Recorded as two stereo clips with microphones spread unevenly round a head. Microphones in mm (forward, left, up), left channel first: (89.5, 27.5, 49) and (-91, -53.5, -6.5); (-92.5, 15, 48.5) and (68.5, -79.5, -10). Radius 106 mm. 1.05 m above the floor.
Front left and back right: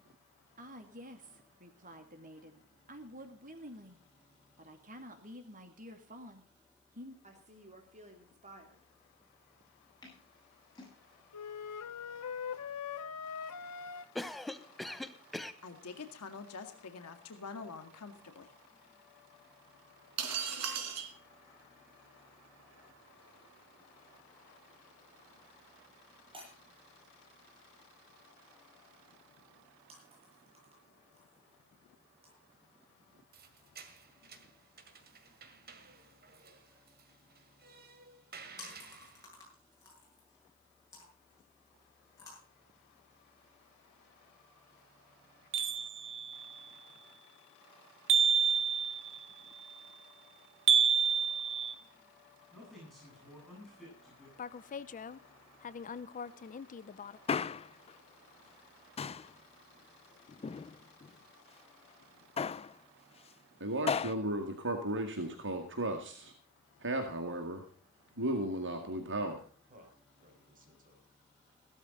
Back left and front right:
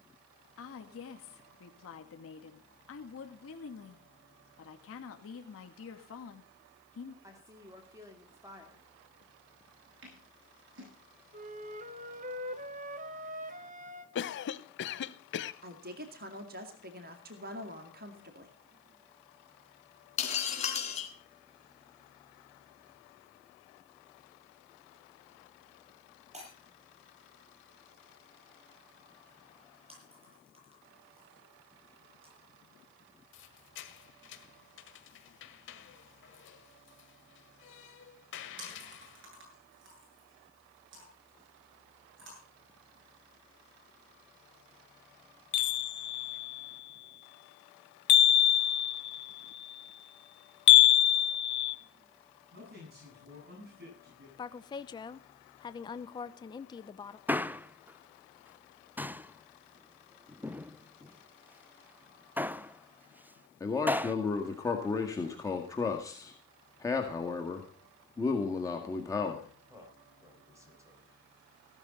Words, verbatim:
"Ah, yes," replied the maiden, "I would willingly, but I cannot leave my dear fawn. He... I see you are feeling inspired." "I dig a tunnel just big enough to run along comfortably." Barkilphedro, having uncorked and emptied the bottle, a large number of the corporations called trusts have, however, little monopoly power.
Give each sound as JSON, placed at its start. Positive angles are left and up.
{"t": 0.6, "sound": "a woman speaking", "azimuth_deg": 160, "distance_m": 2.0}
{"t": 7.2, "sound": "a woman speaking", "azimuth_deg": -100, "distance_m": 2.5}
{"t": 10.0, "sound": "scissors", "azimuth_deg": -45, "distance_m": 9.5}
{"t": 11.3, "sound": "a flute", "azimuth_deg": 25, "distance_m": 1.1}
{"t": 14.2, "sound": "a cough", "azimuth_deg": 130, "distance_m": 1.0}
{"t": 15.6, "sound": "a woman speaking", "azimuth_deg": 10, "distance_m": 2.0}
{"t": 20.2, "sound": "breaking glass", "azimuth_deg": -160, "distance_m": 3.0}
{"t": 26.3, "sound": "breaking glass", "azimuth_deg": -90, "distance_m": 7.5}
{"t": 29.9, "sound": "chewing", "azimuth_deg": -90, "distance_m": 8.5}
{"t": 33.3, "sound": "a squeak", "azimuth_deg": 155, "distance_m": 2.0}
{"t": 38.6, "sound": "chewing", "azimuth_deg": -50, "distance_m": 9.5}
{"t": 45.5, "sound": "a chime", "azimuth_deg": 175, "distance_m": 1.5}
{"t": 52.5, "sound": "a man speaking", "azimuth_deg": -65, "distance_m": 9.5}
{"t": 54.4, "sound": "a woman speaking", "azimuth_deg": 70, "distance_m": 0.7}
{"t": 57.3, "sound": "a man speaking", "azimuth_deg": -35, "distance_m": 0.6}
{"t": 63.6, "sound": "a man speaking", "azimuth_deg": -135, "distance_m": 2.0}
{"t": 69.7, "sound": "a man speaking", "azimuth_deg": -105, "distance_m": 5.0}